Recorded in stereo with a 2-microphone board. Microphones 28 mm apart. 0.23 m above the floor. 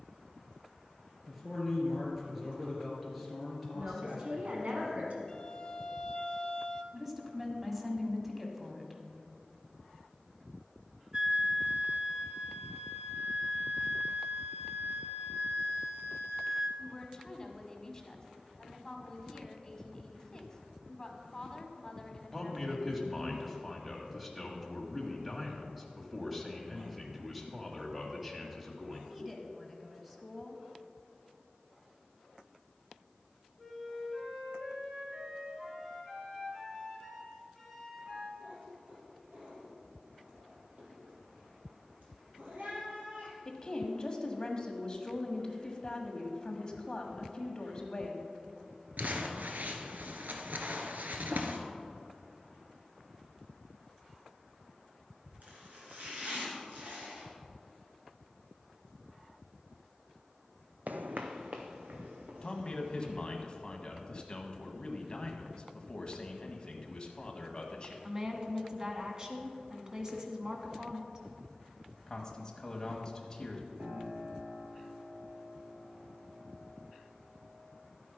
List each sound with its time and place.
1.3 s a man speaking: 5° right (ahead or behind), 3.5 m
3.7 s a woman speaking: 55° right (ahead or behind), 1.8 m
5.3 s a violin: 35° left (ahead or behind), 0.7 m
6.9 s a woman speaking: 5° right (ahead or behind), 1.8 m
11.1 s a flute: 25° right (ahead or behind), 1.4 m
16.8 s a woman speaking: 25° left (ahead or behind), 1.4 m
22.3 s a man speaking: 5° right (ahead or behind), 1.6 m
29.1 s a woman speaking: 10° right (ahead or behind), 1.3 m
33.6 s a flute: 20° right (ahead or behind), 3.5 m
38.4 s a cat meowing: 70° right (ahead or behind), 3.5 m
43.5 s a woman speaking: 25° left (ahead or behind), 1.5 m
49.0 s crumpling: 75° right (ahead or behind), 1.2 m
55.4 s chopping: 65° right (ahead or behind), 3 m
60.9 s footsteps: 75° right (ahead or behind), 0.6 m; by 63.2 s 90° right, 4 m
62.4 s a man speaking: 30° left (ahead or behind), 1.4 m
68.0 s a woman speaking: 25° right (ahead or behind), 1.6 m
72.1 s a man speaking: 20° left (ahead or behind), 1.2 m
73.8 s a piano: 70° right (ahead or behind), 1.8 m